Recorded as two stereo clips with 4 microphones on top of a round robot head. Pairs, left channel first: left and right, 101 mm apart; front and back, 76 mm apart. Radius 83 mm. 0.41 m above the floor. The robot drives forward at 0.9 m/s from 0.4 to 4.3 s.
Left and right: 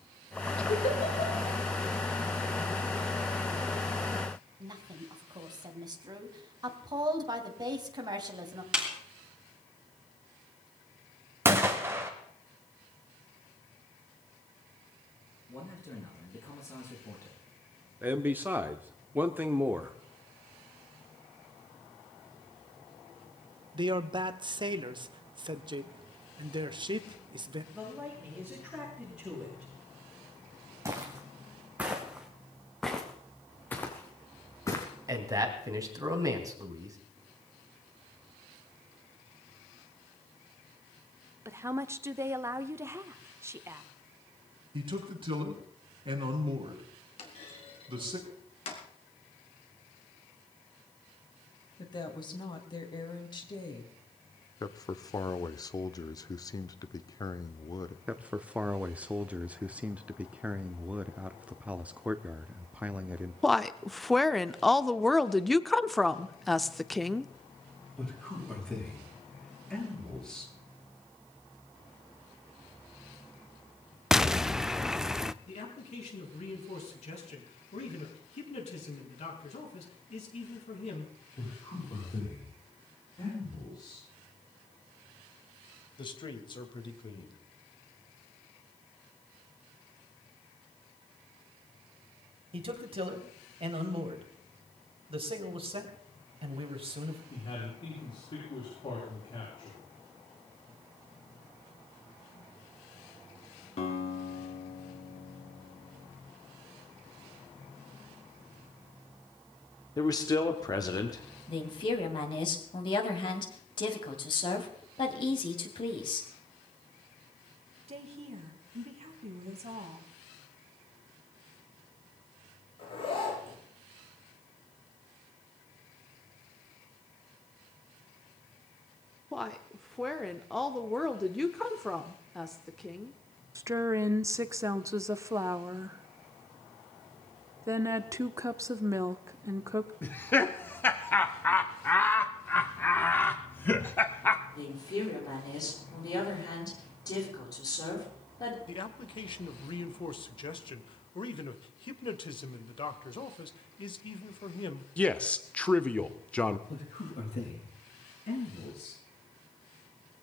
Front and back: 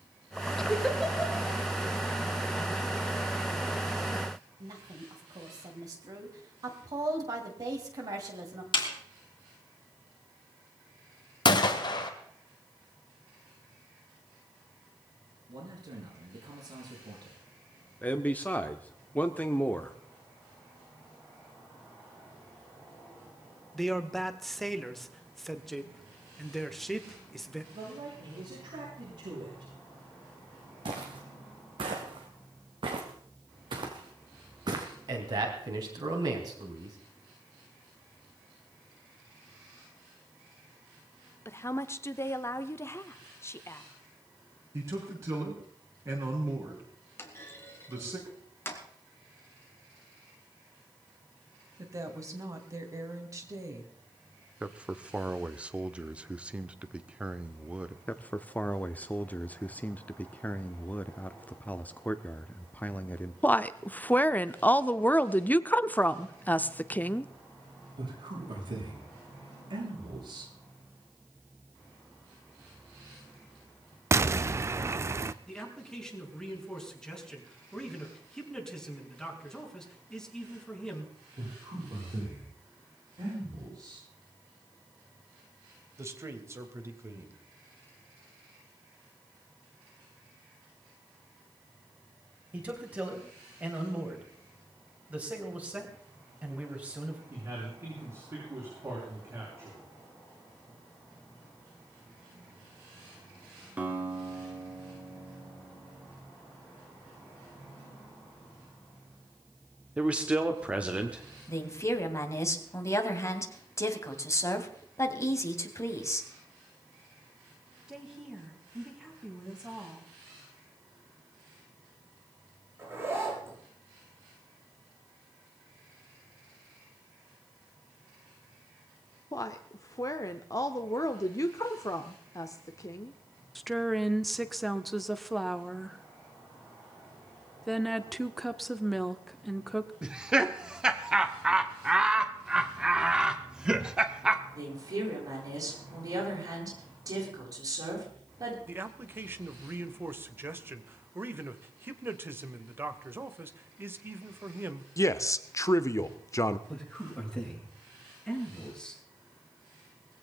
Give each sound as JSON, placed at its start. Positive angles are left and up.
{"t": 0.7, "sound": "a giggle", "azimuth_deg": 80, "distance_m": 6.5}
{"t": 4.6, "sound": "a woman speaking", "azimuth_deg": -135, "distance_m": 3.0}
{"t": 8.7, "sound": "a snare drum", "azimuth_deg": -5, "distance_m": 3.0}
{"t": 11.4, "sound": "a gunshot", "azimuth_deg": -20, "distance_m": 1.4}
{"t": 15.5, "sound": "a man speaking", "azimuth_deg": 150, "distance_m": 6.5}
{"t": 18.0, "sound": "a man speaking", "azimuth_deg": -45, "distance_m": 0.9}
{"t": 23.7, "sound": "a man speaking", "azimuth_deg": -90, "distance_m": 1.2}
{"t": 27.7, "sound": "a man speaking", "azimuth_deg": -170, "distance_m": 8.0}
{"t": 30.9, "sound": "footsteps", "azimuth_deg": -150, "distance_m": 3.0}
{"t": 35.1, "sound": "a man speaking", "azimuth_deg": -145, "distance_m": 3.0}
{"t": 41.5, "sound": "a woman speaking", "azimuth_deg": -40, "distance_m": 1.0}
{"t": 44.7, "sound": "a man speaking", "azimuth_deg": -125, "distance_m": 5.0}
{"t": 47.2, "sound": "a clunk", "azimuth_deg": 55, "distance_m": 3.0}
{"t": 51.8, "sound": "a woman speaking", "azimuth_deg": 135, "distance_m": 3.0}
{"t": 54.6, "sound": "a man speaking", "azimuth_deg": 115, "distance_m": 1.1}
{"t": 58.1, "sound": "a man speaking", "azimuth_deg": -35, "distance_m": 0.8}
{"t": 63.4, "sound": "a woman speaking", "azimuth_deg": 0, "distance_m": 0.7}
{"t": 68.0, "sound": "a man speaking", "azimuth_deg": 175, "distance_m": 8.5}
{"t": 74.1, "sound": "an explosion", "azimuth_deg": -170, "distance_m": 0.7}
{"t": 75.5, "sound": "a man speaking", "azimuth_deg": 80, "distance_m": 5.0}
{"t": 81.4, "sound": "a man speaking", "azimuth_deg": 140, "distance_m": 9.0}
{"t": 86.0, "sound": "a man speaking", "azimuth_deg": 130, "distance_m": 2.5}
{"t": 92.5, "sound": "a man speaking", "azimuth_deg": -110, "distance_m": 3.5}
{"t": 97.3, "sound": "a man speaking", "azimuth_deg": 125, "distance_m": 6.5}
{"t": 103.8, "sound": "a guitar", "azimuth_deg": 110, "distance_m": 3.0}
{"t": 110.0, "sound": "a man speaking", "azimuth_deg": 115, "distance_m": 1.5}
{"t": 111.5, "sound": "a woman speaking", "azimuth_deg": 45, "distance_m": 2.5}
{"t": 117.9, "sound": "a woman speaking", "azimuth_deg": -100, "distance_m": 3.5}
{"t": 122.8, "sound": "a zipper", "azimuth_deg": 120, "distance_m": 9.0}
{"t": 129.3, "sound": "a woman speaking", "azimuth_deg": 5, "distance_m": 1.0}
{"t": 133.6, "sound": "a woman speaking", "azimuth_deg": -90, "distance_m": 1.0}
{"t": 140.0, "sound": "laughter", "azimuth_deg": 120, "distance_m": 1.1}
{"t": 144.5, "sound": "a woman speaking", "azimuth_deg": 140, "distance_m": 9.5}
{"t": 148.7, "sound": "a man speaking", "azimuth_deg": 120, "distance_m": 1.6}
{"t": 155.0, "sound": "a man speaking", "azimuth_deg": 15, "distance_m": 1.0}
{"t": 156.7, "sound": "a man speaking", "azimuth_deg": 75, "distance_m": 7.0}